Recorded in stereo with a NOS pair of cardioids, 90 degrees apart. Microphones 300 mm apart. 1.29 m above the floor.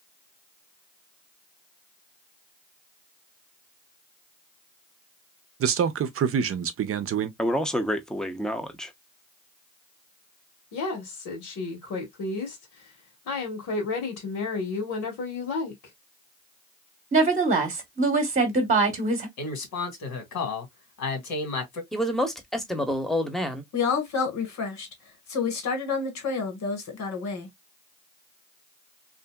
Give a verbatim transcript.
The stock of provisions began to in- I would also gratefully acknowledge. Yes, said she, quite pleased. I am quite ready to marry you whenever you like. Nevertheless, Louis said goodbye to his... In response to her call, I obtained my... Fr- he was a most estimable old man. We all felt refreshed, so we started on the trail of those that got away.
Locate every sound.
5.6 s a man speaking: 50° right, 0.6 m
7.4 s a man speaking: straight ahead, 0.7 m
10.7 s a woman speaking: 70° left, 1.4 m
17.1 s a woman speaking: 25° right, 1.0 m
19.4 s a man speaking: 70° left, 1.6 m
21.9 s a man speaking: straight ahead, 0.9 m
23.7 s a woman speaking: 70° left, 1.6 m